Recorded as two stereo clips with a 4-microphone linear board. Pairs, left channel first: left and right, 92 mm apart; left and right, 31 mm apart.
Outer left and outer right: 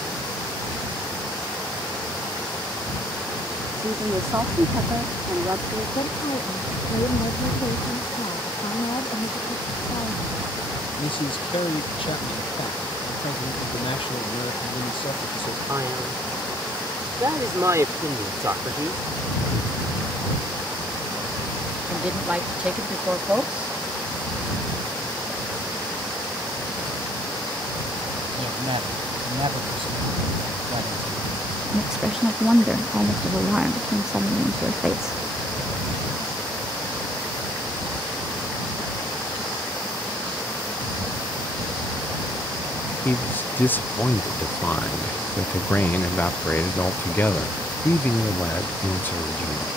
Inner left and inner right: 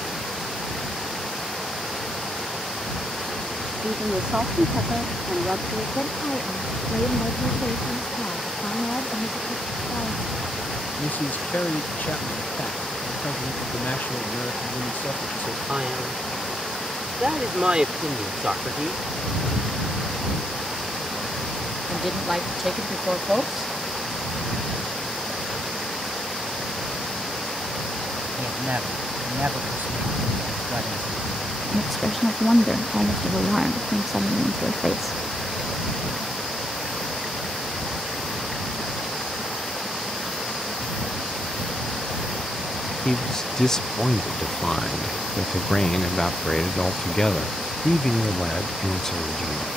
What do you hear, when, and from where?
3.8 s a woman speaking: 35° right (ahead or behind)
6.0 s a woman speaking: 75° left (ahead or behind)
11.0 s a man speaking: 75° left (ahead or behind)
15.7 s a man speaking: 35° right (ahead or behind)
21.9 s a woman speaking: 15° right (ahead or behind)
28.4 s a man speaking: 90° right
31.7 s a woman speaking: 5° right (ahead or behind)
43.0 s a man speaking: 20° left (ahead or behind)